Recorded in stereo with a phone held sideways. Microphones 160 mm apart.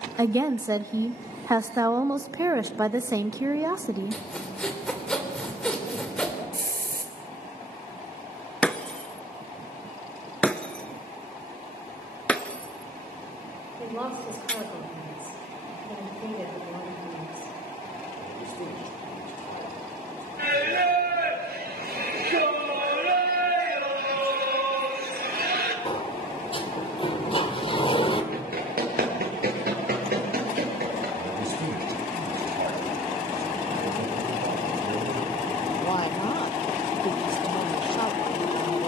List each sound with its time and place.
0.2 s a woman speaking: 20° right (ahead or behind), 0.7 m
4.1 s sawing: 5° left (ahead or behind), 3.5 m
6.5 s a hiss: 75° right (ahead or behind), 2.5 m
8.6 s breaking glass: 10° left (ahead or behind), 1.2 m
13.8 s a woman speaking: 10° right (ahead or behind), 4.5 m
18.2 s a man speaking: 55° left (ahead or behind), 3 m
20.4 s singing: 75° right (ahead or behind), 2.5 m
25.9 s a sliding door: 35° left (ahead or behind), 2 m
28.3 s running footsteps: 65° right (ahead or behind), 6 m; by 31.1 s 75° right (ahead or behind), 7.5 m
31.2 s a man speaking: 85° right, 4 m
35.8 s a woman speaking: 35° left (ahead or behind), 0.7 m